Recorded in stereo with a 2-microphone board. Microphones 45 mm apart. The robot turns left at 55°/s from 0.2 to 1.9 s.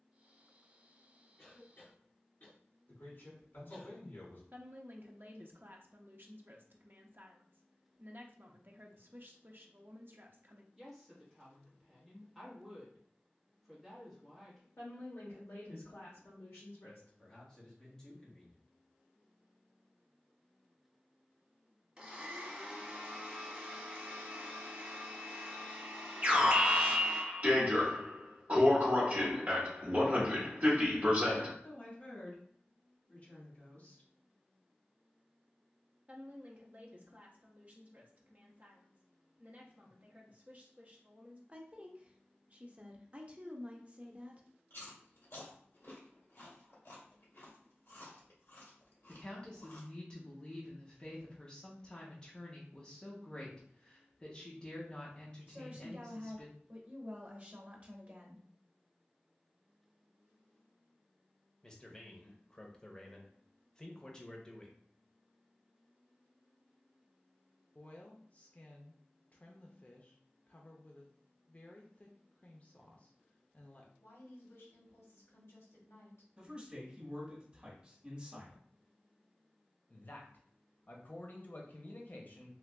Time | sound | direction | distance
1.4 | a cough | 20° left (ahead or behind) | 1.3 m
2.9 | a man speaking | 45° left (ahead or behind) | 1.8 m
4.5 | a woman speaking | 50° right (ahead or behind) | 0.5 m
10.8 | a woman speaking | 5° right (ahead or behind) | 1.6 m
14.8 | a woman speaking | 60° left (ahead or behind) | 1.0 m
17.2 | a man speaking | 10° left (ahead or behind) | 1.3 m
22.0 | a blender | 20° right (ahead or behind) | 1.3 m
26.2 | an alarm | 35° right (ahead or behind) | 1.2 m
31.6 | a woman speaking | 25° left (ahead or behind) | 1.4 m
36.1 | a woman speaking | 40° right (ahead or behind) | 0.9 m
41.5 | a woman speaking | 30° right (ahead or behind) | 0.7 m
44.7 | chewing | 55° left (ahead or behind) | 1.9 m
49.1 | a woman speaking | 15° left (ahead or behind) | 0.9 m
55.5 | a woman speaking | 35° right (ahead or behind) | 1.0 m
61.6 | a man speaking | 15° left (ahead or behind) | 0.7 m
67.8 | a woman speaking | 35° left (ahead or behind) | 0.5 m
74.0 | a woman speaking | 70° left (ahead or behind) | 1.5 m
76.4 | a man speaking | 25° right (ahead or behind) | 1.2 m
79.9 | a man speaking | 40° left (ahead or behind) | 0.8 m